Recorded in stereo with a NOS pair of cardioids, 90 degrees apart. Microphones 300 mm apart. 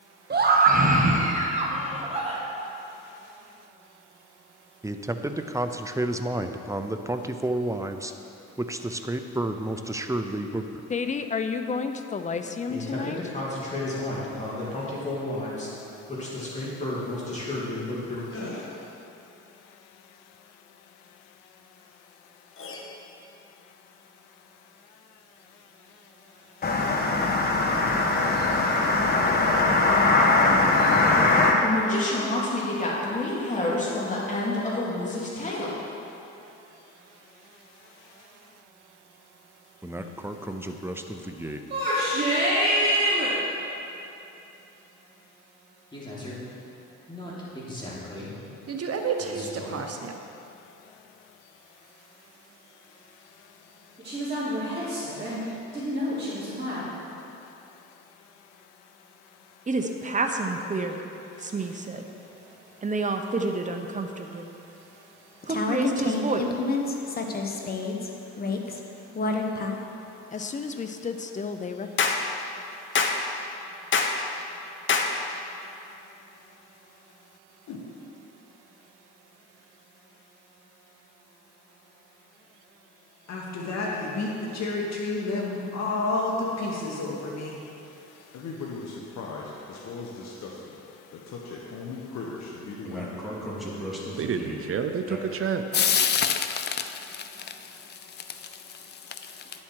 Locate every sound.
0.3 s a scream: 35° right, 1.0 m; by 2.4 s 20° right, 2.5 m
4.8 s a man speaking: 10° right, 0.6 m
10.9 s a woman speaking: 25° left, 0.6 m
12.7 s a man speaking: 25° left, 2.5 m
18.3 s a gasp: 45° left, 2 m
22.6 s a piano: 45° left, 1.4 m
26.6 s a bird: 35° left, 1.3 m
31.6 s a woman speaking: 25° left, 2.5 m
39.8 s a man speaking: 10° right, 0.6 m
41.7 s a shout: 30° right, 3.5 m
45.9 s a man speaking: 15° left, 3 m
48.7 s a woman speaking: 50° right, 1.1 m
54.0 s a woman speaking: 20° right, 3.5 m
59.7 s a woman speaking: 25° right, 0.8 m
65.4 s a woman speaking: 30° left, 1.3 m
70.3 s a woman speaking: 25° left, 0.7 m
72.0 s a clap: 40° left, 0.9 m
77.7 s a whoosh: 70° left, 1.4 m
83.3 s a woman speaking: 60° left, 2 m
88.3 s a man speaking: 65° left, 1.2 m
92.8 s a man speaking: straight ahead, 2.5 m
94.2 s a man speaking: 45° right, 0.6 m
95.7 s frying: 35° left, 0.5 m